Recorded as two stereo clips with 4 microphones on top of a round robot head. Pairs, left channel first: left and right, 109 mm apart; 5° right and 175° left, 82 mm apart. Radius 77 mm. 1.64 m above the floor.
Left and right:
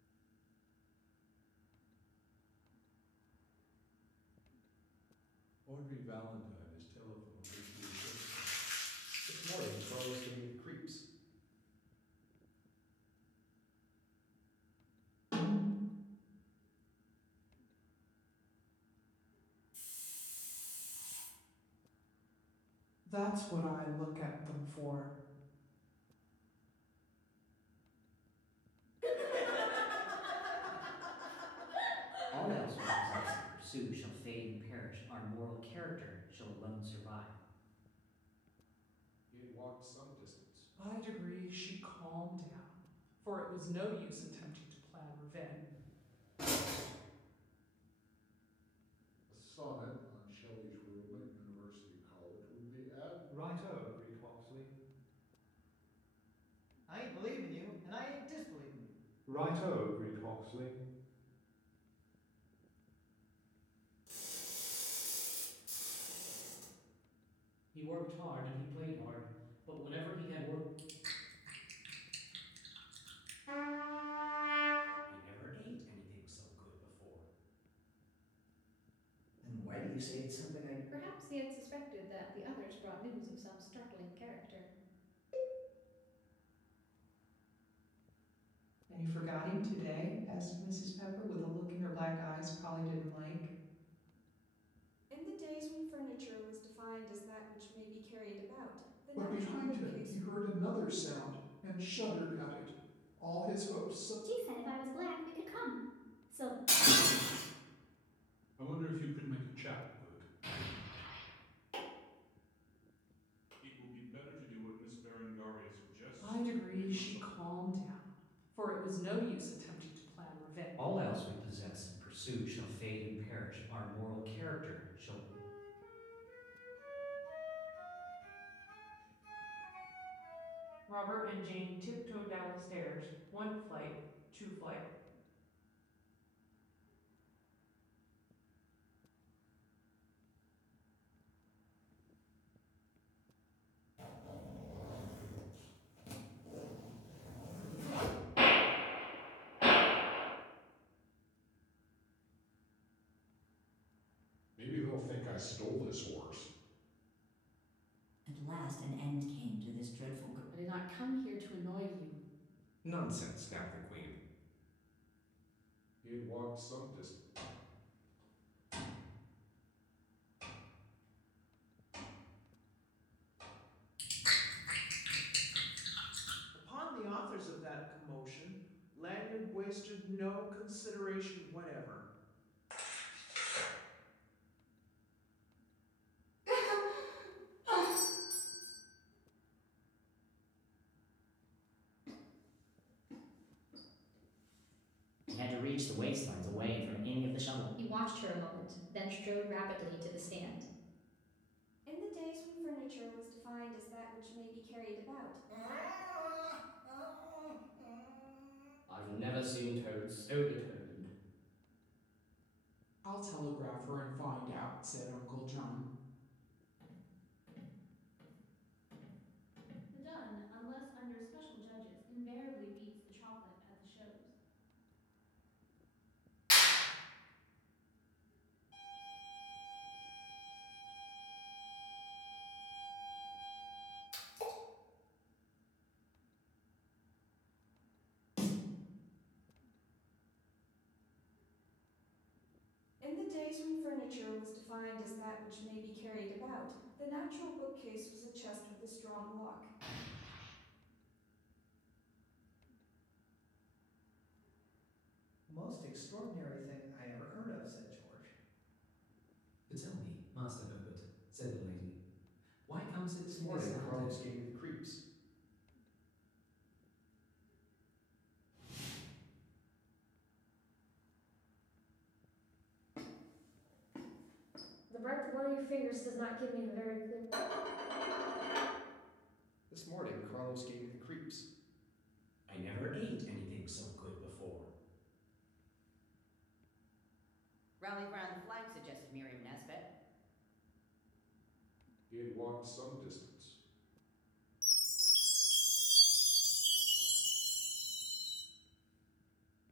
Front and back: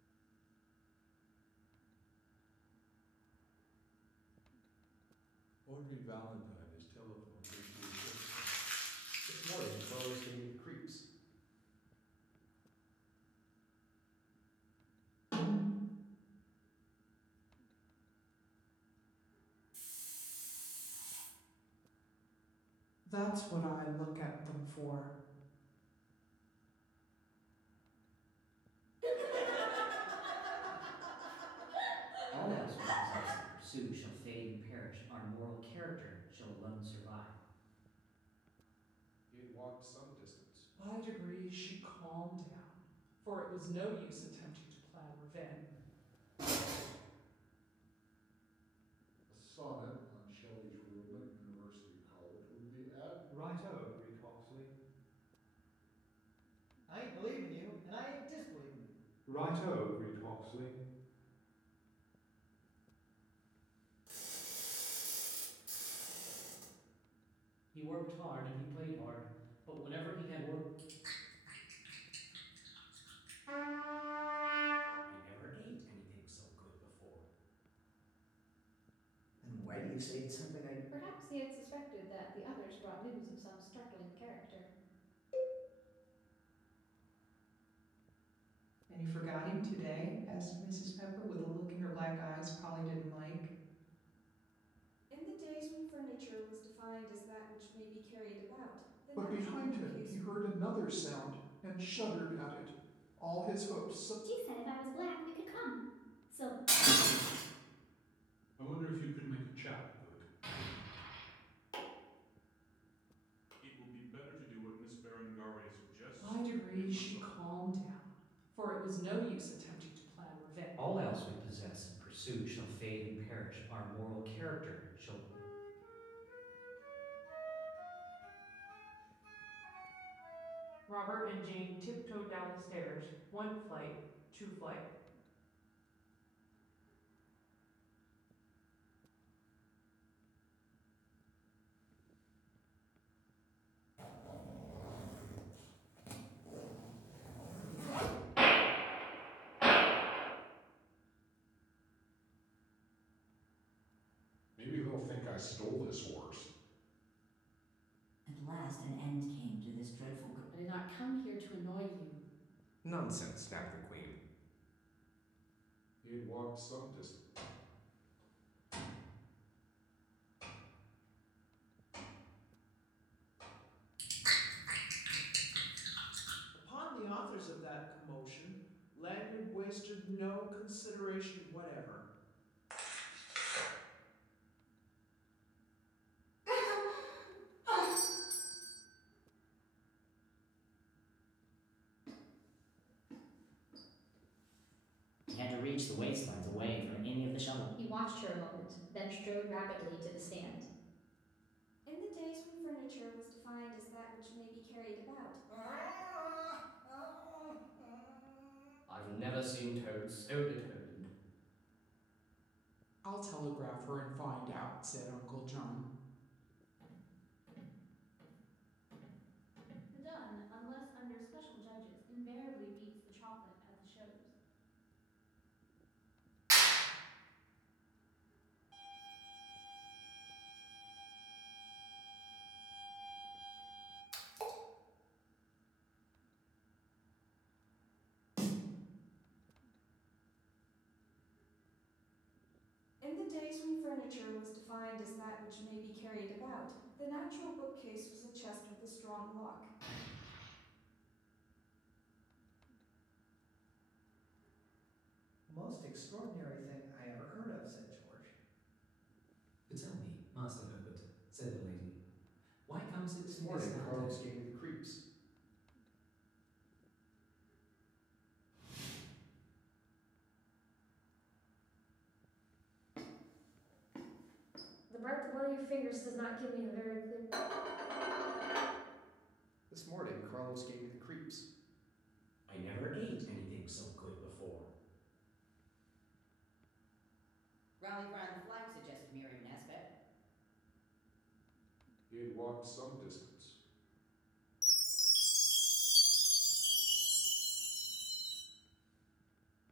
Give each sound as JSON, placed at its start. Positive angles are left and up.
{"t": 5.7, "sound": "a man speaking", "azimuth_deg": 5, "distance_m": 0.5}
{"t": 7.4, "sound": "crumpling", "azimuth_deg": 65, "distance_m": 0.6}
{"t": 9.3, "sound": "a man speaking", "azimuth_deg": -65, "distance_m": 0.6}
{"t": 15.3, "sound": "a snare drum", "azimuth_deg": 30, "distance_m": 1.1}
{"t": 19.7, "sound": "a hiss", "azimuth_deg": 90, "distance_m": 1.4}
{"t": 23.1, "sound": "a woman speaking", "azimuth_deg": 25, "distance_m": 0.6}
{"t": 29.0, "sound": "laughter", "azimuth_deg": 165, "distance_m": 1.1}
{"t": 32.3, "sound": "a man speaking", "azimuth_deg": 165, "distance_m": 0.7}
{"t": 39.3, "sound": "a man speaking", "azimuth_deg": 70, "distance_m": 1.4}
{"t": 40.8, "sound": "a woman speaking", "azimuth_deg": -160, "distance_m": 0.8}
{"t": 45.7, "sound": "a pop", "azimuth_deg": 175, "distance_m": 0.9}
{"t": 49.3, "sound": "a man speaking", "azimuth_deg": 145, "distance_m": 1.3}
{"t": 53.3, "sound": "a man speaking", "azimuth_deg": -160, "distance_m": 0.5}
{"t": 56.9, "sound": "a man speaking", "azimuth_deg": -175, "distance_m": 1.3}
{"t": 59.3, "sound": "a man speaking", "azimuth_deg": -25, "distance_m": 0.8}
{"t": 64.1, "sound": "crushing", "azimuth_deg": 100, "distance_m": 1.8}
{"t": 67.7, "sound": "a man speaking", "azimuth_deg": 65, "distance_m": 1.0}
{"t": 70.8, "sound": "chewing", "azimuth_deg": -120, "distance_m": 0.6}
{"t": 73.5, "sound": "a trumpet", "azimuth_deg": 115, "distance_m": 1.9}
{"t": 75.1, "sound": "a woman speaking", "azimuth_deg": 110, "distance_m": 1.5}
{"t": 79.4, "sound": "a man speaking", "azimuth_deg": 50, "distance_m": 1.3}
{"t": 80.9, "sound": "a woman speaking", "azimuth_deg": -60, "distance_m": 0.6}
{"t": 85.3, "sound": "a cowbell", "azimuth_deg": -10, "distance_m": 0.6}
{"t": 88.9, "sound": "a woman speaking", "azimuth_deg": 100, "distance_m": 1.8}
{"t": 95.1, "sound": "a woman speaking", "azimuth_deg": -155, "distance_m": 0.6}
{"t": 99.2, "sound": "a woman speaking", "azimuth_deg": 75, "distance_m": 0.8}
{"t": 104.2, "sound": "a woman speaking", "azimuth_deg": -25, "distance_m": 0.7}
{"t": 106.7, "sound": "breaking glass", "azimuth_deg": 75, "distance_m": 1.3}
{"t": 108.6, "sound": "a man speaking", "azimuth_deg": -20, "distance_m": 0.8}
{"t": 110.4, "sound": "an explosion", "azimuth_deg": 70, "distance_m": 1.6}
{"t": 111.7, "sound": "chopping", "azimuth_deg": 35, "distance_m": 1.0}
{"t": 113.6, "sound": "a man speaking", "azimuth_deg": 75, "distance_m": 0.8}
{"t": 116.2, "sound": "a woman speaking", "azimuth_deg": 160, "distance_m": 0.6}
{"t": 120.8, "sound": "a man speaking", "azimuth_deg": 70, "distance_m": 1.9}
{"t": 125.3, "sound": "a flute", "azimuth_deg": -140, "distance_m": 1.2}
{"t": 130.9, "sound": "a woman speaking", "azimuth_deg": 35, "distance_m": 0.8}
{"t": 144.0, "sound": "a zipper", "azimuth_deg": 60, "distance_m": 0.7}
{"t": 148.4, "sound": "a gunshot", "azimuth_deg": 75, "distance_m": 1.4}
{"t": 154.6, "sound": "a man speaking", "azimuth_deg": 65, "distance_m": 1.1}
{"t": 158.3, "sound": "a man speaking", "azimuth_deg": -115, "distance_m": 0.7}
{"t": 160.5, "sound": "a woman speaking", "azimuth_deg": -30, "distance_m": 0.7}
{"t": 162.8, "sound": "a man speaking", "azimuth_deg": 50, "distance_m": 0.7}
{"t": 166.0, "sound": "a man speaking", "azimuth_deg": 30, "distance_m": 1.3}
{"t": 167.3, "sound": "an alarm clock", "azimuth_deg": -45, "distance_m": 1.1}
{"t": 174.0, "sound": "chewing", "azimuth_deg": 130, "distance_m": 0.8}
{"t": 176.5, "sound": "a woman speaking", "azimuth_deg": 0, "distance_m": 0.7}
{"t": 182.7, "sound": "tearing paper", "azimuth_deg": 90, "distance_m": 0.8}
{"t": 186.5, "sound": "a gasp", "azimuth_deg": 50, "distance_m": 2.0}
{"t": 187.8, "sound": "a doorbell", "azimuth_deg": 75, "distance_m": 1.8}
{"t": 192.1, "sound": "a squeak", "azimuth_deg": 80, "distance_m": 2.0}
{"t": 195.3, "sound": "a man speaking", "azimuth_deg": -25, "distance_m": 0.7}
{"t": 197.8, "sound": "a woman speaking", "azimuth_deg": -70, "distance_m": 0.5}
{"t": 201.9, "sound": "a woman speaking", "azimuth_deg": 5, "distance_m": 0.8}
{"t": 205.5, "sound": "crying", "azimuth_deg": -75, "distance_m": 0.6}
{"t": 208.9, "sound": "a man speaking", "azimuth_deg": 85, "distance_m": 1.9}
{"t": 213.0, "sound": "a woman speaking", "azimuth_deg": 80, "distance_m": 0.6}
{"t": 216.8, "sound": "a rattle", "azimuth_deg": 145, "distance_m": 0.7}
{"t": 219.9, "sound": "a woman speaking", "azimuth_deg": 120, "distance_m": 1.2}
{"t": 226.5, "sound": "a clap", "azimuth_deg": 125, "distance_m": 1.1}
{"t": 228.7, "sound": "a violin", "azimuth_deg": 85, "distance_m": 1.2}
{"t": 234.1, "sound": "a splash", "azimuth_deg": 85, "distance_m": 1.1}
{"t": 238.4, "sound": "a snare drum", "azimuth_deg": 115, "distance_m": 1.0}
{"t": 243.0, "sound": "a woman speaking", "azimuth_deg": 45, "distance_m": 1.4}
{"t": 249.8, "sound": "an explosion", "azimuth_deg": -15, "distance_m": 0.5}
{"t": 255.5, "sound": "a man speaking", "azimuth_deg": 120, "distance_m": 0.7}
{"t": 259.7, "sound": "a man speaking", "azimuth_deg": 90, "distance_m": 2.0}
{"t": 263.2, "sound": "a man speaking", "azimuth_deg": 50, "distance_m": 1.4}
{"t": 268.5, "sound": "a whoosh", "azimuth_deg": 100, "distance_m": 1.6}
{"t": 273.0, "sound": "a squeak", "azimuth_deg": 45, "distance_m": 0.5}
{"t": 274.9, "sound": "a woman speaking", "azimuth_deg": 90, "distance_m": 1.6}
{"t": 277.3, "sound": "dishes clattering", "azimuth_deg": 105, "distance_m": 1.0}
{"t": 279.7, "sound": "a man speaking", "azimuth_deg": 125, "distance_m": 0.7}
{"t": 282.5, "sound": "a woman speaking", "azimuth_deg": -45, "distance_m": 0.8}
{"t": 287.8, "sound": "a woman speaking", "azimuth_deg": -165, "distance_m": 0.5}
{"t": 292.1, "sound": "a man speaking", "azimuth_deg": 55, "distance_m": 1.5}
{"t": 294.6, "sound": "a chime", "azimuth_deg": 25, "distance_m": 0.5}